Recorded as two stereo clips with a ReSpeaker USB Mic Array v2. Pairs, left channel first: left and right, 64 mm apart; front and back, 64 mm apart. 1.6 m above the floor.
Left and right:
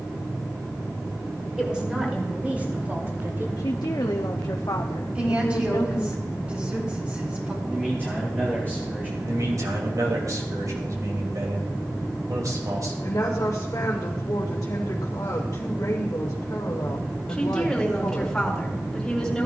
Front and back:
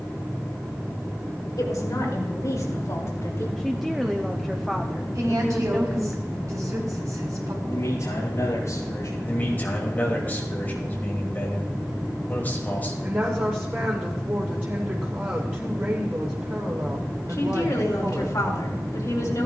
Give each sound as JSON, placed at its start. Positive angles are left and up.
{"t": 1.6, "sound": "a woman speaking", "azimuth_deg": -10, "distance_m": 3.0}
{"t": 3.6, "sound": "a woman speaking", "azimuth_deg": 95, "distance_m": 0.7}
{"t": 5.2, "sound": "a woman speaking", "azimuth_deg": -160, "distance_m": 4.0}
{"t": 7.6, "sound": "a man speaking", "azimuth_deg": -35, "distance_m": 4.0}
{"t": 9.2, "sound": "a man speaking", "azimuth_deg": -60, "distance_m": 2.5}
{"t": 13.0, "sound": "a woman speaking", "azimuth_deg": 120, "distance_m": 1.3}
{"t": 17.3, "sound": "a woman speaking", "azimuth_deg": 10, "distance_m": 2.5}